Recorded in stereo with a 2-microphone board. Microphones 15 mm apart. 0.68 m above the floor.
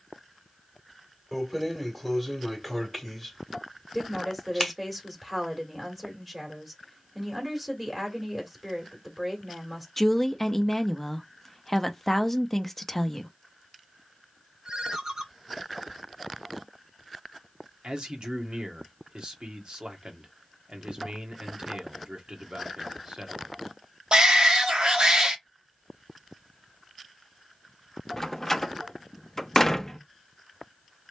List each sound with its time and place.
1.3 s keys jangling: 5° right (ahead or behind), 1.6 m
3.9 s a woman speaking: 10° right (ahead or behind), 1.6 m
10.0 s a woman speaking: 15° left (ahead or behind), 0.7 m
14.7 s a ringtone: 60° right (ahead or behind), 1.1 m
17.8 s a man speaking: 60° right (ahead or behind), 1.2 m
24.1 s a shout: 55° right (ahead or behind), 1.2 m
28.2 s a door slam: 20° left (ahead or behind), 0.6 m